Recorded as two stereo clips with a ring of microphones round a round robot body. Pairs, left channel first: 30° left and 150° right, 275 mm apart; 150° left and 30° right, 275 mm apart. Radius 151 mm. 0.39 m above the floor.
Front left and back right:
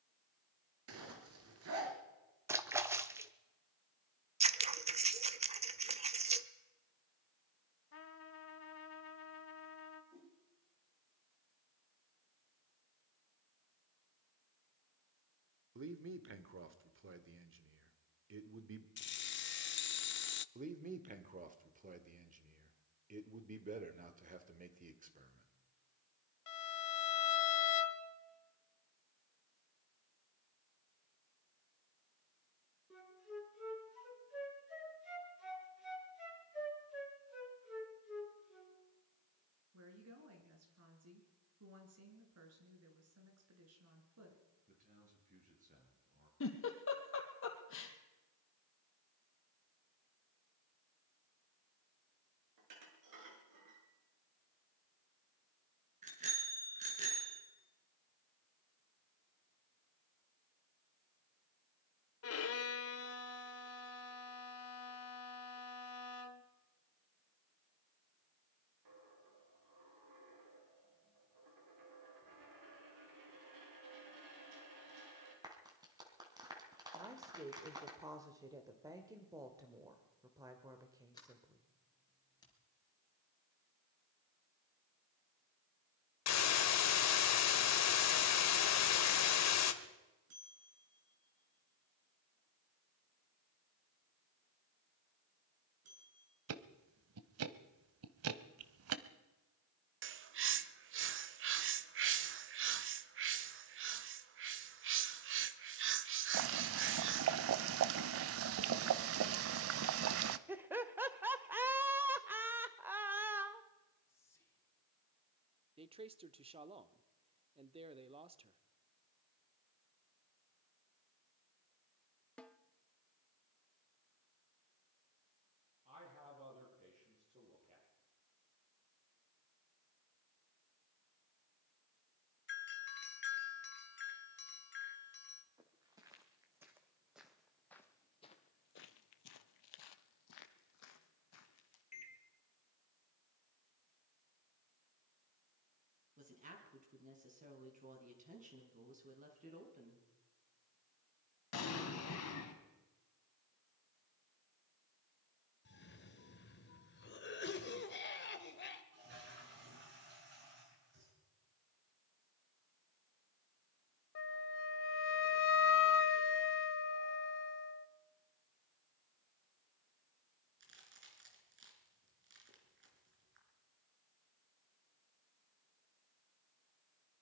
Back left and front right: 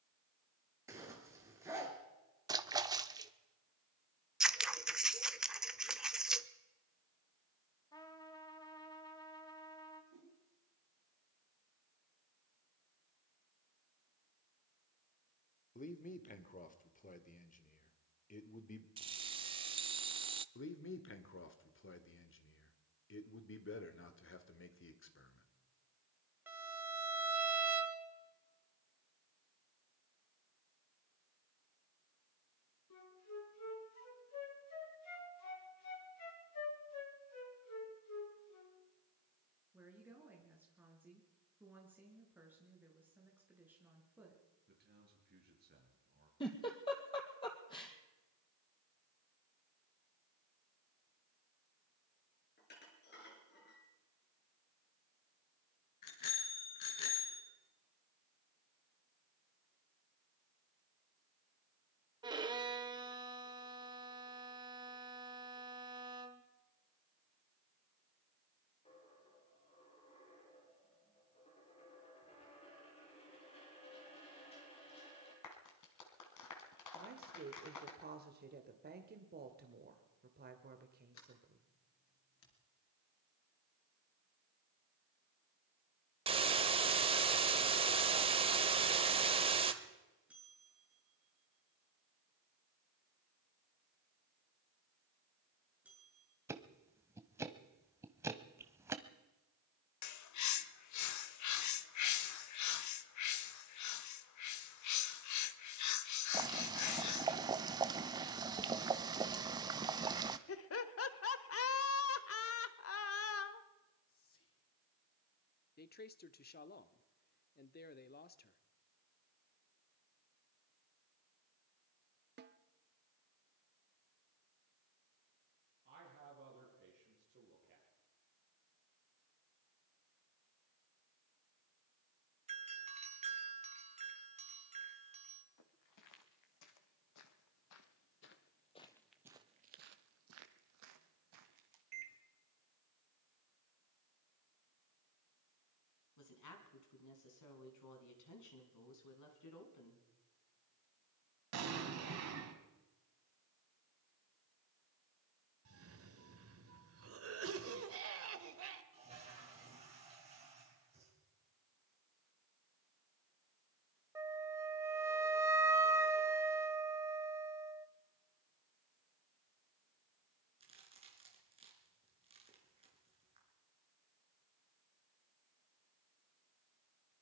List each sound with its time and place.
0.9 s a zipper: 110° right, 3.5 m
2.5 s a splash: 85° right, 1.1 m
4.4 s scissors: 115° right, 0.9 m
7.9 s a trumpet: 75° left, 1.5 m
10.1 s a whoosh: 70° right, 6.5 m
15.8 s a man speaking: 160° right, 1.7 m
19.0 s keys jangling: 30° left, 0.6 m
20.6 s a man speaking: 160° left, 1.9 m
26.5 s a violin: 55° left, 1.8 m
32.9 s a flute: 125° left, 6.5 m
39.7 s a woman speaking: 115° right, 5 m
44.7 s a man speaking: 85° right, 6 m
46.4 s a giggle: 75° left, 2.5 m
52.6 s dishes clattering: 155° right, 5 m
56.0 s a bicycle bell: 145° left, 4 m
62.2 s a violin: 40° left, 1.6 m
68.8 s a dropped coin: 140° right, 8 m
75.4 s a clap: 135° left, 3.5 m
77.0 s a woman speaking: 75° right, 2.0 m
81.1 s a sliding door: 105° left, 3.5 m
86.3 s a hiss: 40° left, 1.4 m
90.3 s a bell: 115° right, 6 m
96.5 s ticking: 110° right, 1.0 m
100.0 s a bird: 165° left, 0.8 m
106.3 s boiling: 105° right, 0.6 m
110.5 s laughter: 130° left, 1.3 m
114.1 s whispering: 110° left, 4 m
115.8 s a man speaking: 155° left, 1.0 m
122.4 s a snare drum: 55° right, 1.0 m
125.8 s a man speaking: 85° right, 8 m
132.5 s a doorbell: 20° left, 1.8 m
135.6 s footsteps: 135° left, 2.5 m; by 141.8 s 10° right, 1.9 m
141.9 s a microwave: 35° right, 2 m
146.2 s a woman speaking: 145° left, 4.5 m
151.5 s an explosion: straight ahead, 2.5 m
155.7 s a cough: 10° right, 2 m
158.9 s a toilet flushing: 100° right, 5.5 m
164.2 s a flute: 45° left, 0.9 m
170.6 s a crack: 100° right, 4.5 m